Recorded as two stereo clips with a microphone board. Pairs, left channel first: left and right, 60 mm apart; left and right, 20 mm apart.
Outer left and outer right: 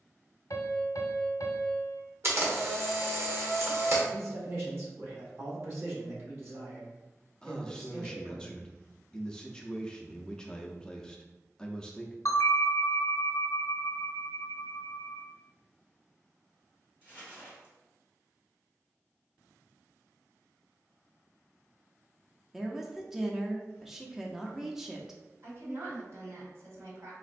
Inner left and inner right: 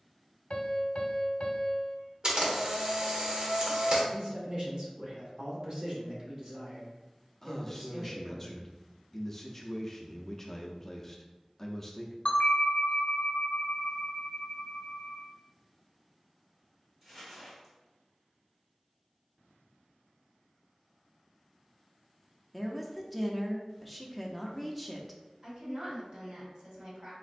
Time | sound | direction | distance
0.5 | a piano | 75° left (ahead or behind) | 0.8 m
2.2 | a camera shutter | 50° right (ahead or behind) | 1.1 m
4.1 | a man speaking | 45° right (ahead or behind) | 1.8 m
7.4 | a man speaking | 15° left (ahead or behind) | 0.6 m
12.2 | a bell | 60° left (ahead or behind) | 0.8 m
17.0 | crumpling | 20° right (ahead or behind) | 1.7 m
22.5 | a woman speaking | 5° right (ahead or behind) | 0.6 m
25.4 | a woman speaking | 55° right (ahead or behind) | 1.9 m